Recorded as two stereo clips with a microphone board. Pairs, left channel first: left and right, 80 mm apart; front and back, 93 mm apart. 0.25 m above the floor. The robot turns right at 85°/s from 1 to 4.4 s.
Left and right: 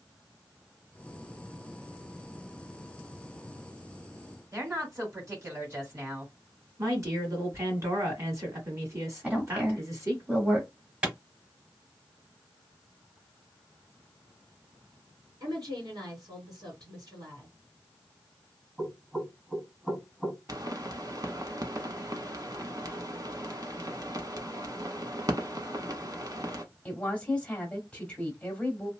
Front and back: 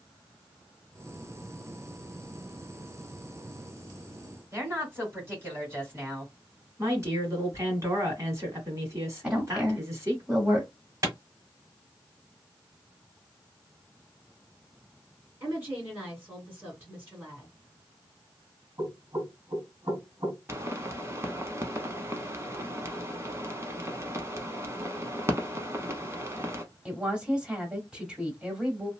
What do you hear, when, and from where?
4.5 s a woman speaking: 125° right, 2 m
6.8 s a woman speaking: 130° right, 1.8 m
9.2 s a woman speaking: 125° right, 1.2 m
11.0 s a clap: 160° right, 1.2 m
15.4 s a woman speaking: 115° right, 2.0 m
18.8 s knocking: 165° right, 1.6 m
20.5 s a pop: 125° right, 0.7 m
26.9 s a woman speaking: 120° left, 1.1 m